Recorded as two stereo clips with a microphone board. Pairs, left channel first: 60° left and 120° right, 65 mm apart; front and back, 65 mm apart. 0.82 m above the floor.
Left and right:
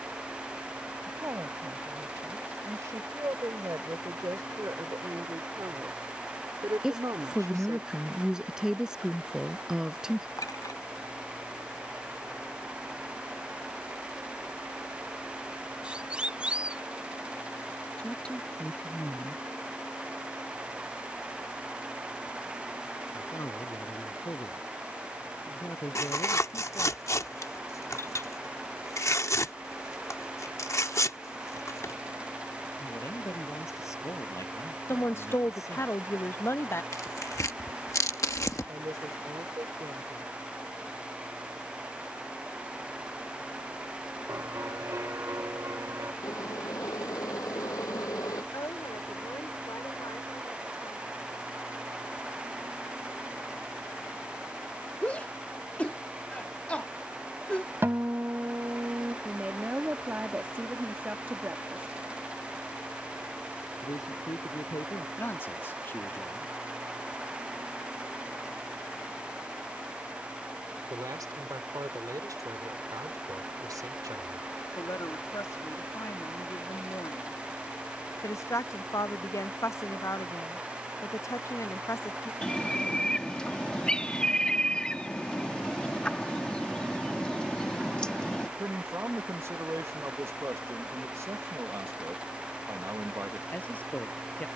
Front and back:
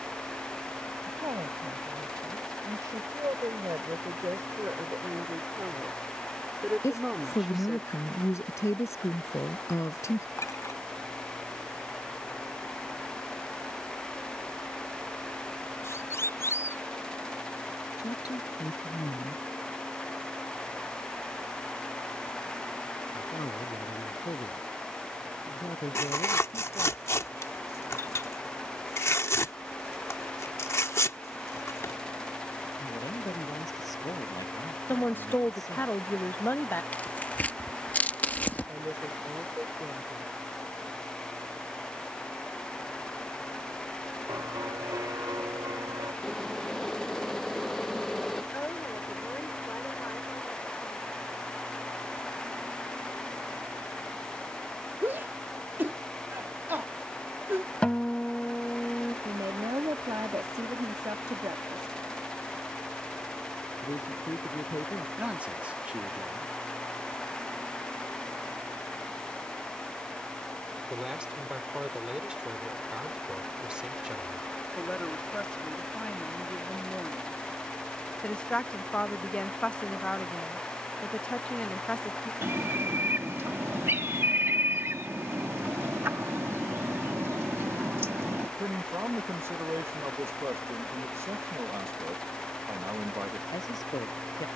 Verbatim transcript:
Hello, comprehension, and secure the lead with a gesture of angry courage. But at if, the moment, for vanilla said, cream, use a tablespoonful of tinker. Chapter eighty-one. Flower getting bigger. That is a little too fast. Would anybody wants to scold like that? Someone stole the cattle dealer's money back. And this is also granted. He made no reply but seated himself to breakfast. A recent proof of your paper? Nonsense, she rejoined. The last and by far the latest writer of God's book was Saint John. The letter requested me to find them and give them warning. The distracted father began fussing about again, with a touching and impressive Turning from the consideration of this question in exceptional aspect, I now invited. As he spoke, kept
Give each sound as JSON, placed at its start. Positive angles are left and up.
{"t": 1.1, "sound": "a woman speaking", "azimuth_deg": -165}
{"t": 6.8, "sound": "a woman speaking", "azimuth_deg": -40}
{"t": 10.4, "sound": "a clink", "azimuth_deg": 40}
{"t": 15.8, "sound": "a siren", "azimuth_deg": -45}
{"t": 18.0, "sound": "a woman speaking", "azimuth_deg": -15}
{"t": 23.1, "sound": "a man speaking", "azimuth_deg": 15}
{"t": 25.9, "sound": "tearing paper", "azimuth_deg": 35}
{"t": 32.8, "sound": "a man speaking", "azimuth_deg": 20}
{"t": 34.9, "sound": "a woman speaking", "azimuth_deg": 40}
{"t": 36.9, "sound": "tearing paper", "azimuth_deg": 55}
{"t": 38.7, "sound": "a woman speaking", "azimuth_deg": -115}
{"t": 44.3, "sound": "a piano", "azimuth_deg": -160}
{"t": 46.2, "sound": "boiling", "azimuth_deg": 85}
{"t": 48.5, "sound": "a woman speaking", "azimuth_deg": 60}
{"t": 55.0, "sound": "a shout", "azimuth_deg": 130}
{"t": 57.8, "sound": "a guitar", "azimuth_deg": -70}
{"t": 59.2, "sound": "a woman speaking", "azimuth_deg": 180}
{"t": 63.8, "sound": "a man speaking", "azimuth_deg": 40}
{"t": 65.2, "sound": "a man speaking", "azimuth_deg": 115}
{"t": 70.9, "sound": "a man speaking", "azimuth_deg": -105}
{"t": 74.7, "sound": "a woman speaking", "azimuth_deg": 75}
{"t": 78.2, "sound": "a woman speaking", "azimuth_deg": 70}
{"t": 82.4, "sound": "a bird", "azimuth_deg": 135}
{"t": 88.6, "sound": "a man speaking", "azimuth_deg": -145}
{"t": 93.5, "sound": "a man speaking", "azimuth_deg": -5}